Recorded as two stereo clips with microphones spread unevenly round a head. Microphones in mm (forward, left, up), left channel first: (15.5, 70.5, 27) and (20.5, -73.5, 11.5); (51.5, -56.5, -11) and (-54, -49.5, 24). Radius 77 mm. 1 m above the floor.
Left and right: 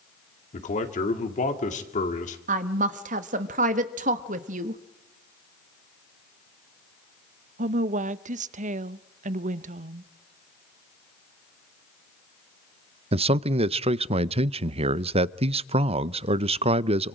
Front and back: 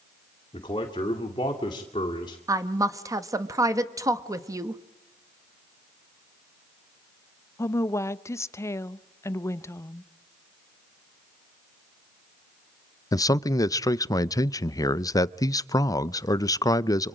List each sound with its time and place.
0.5 s a man speaking: 55° left, 2.5 m
2.5 s a woman speaking: 120° right, 1.5 m
7.6 s a woman speaking: 60° right, 0.9 m
13.1 s a man speaking: 45° right, 0.6 m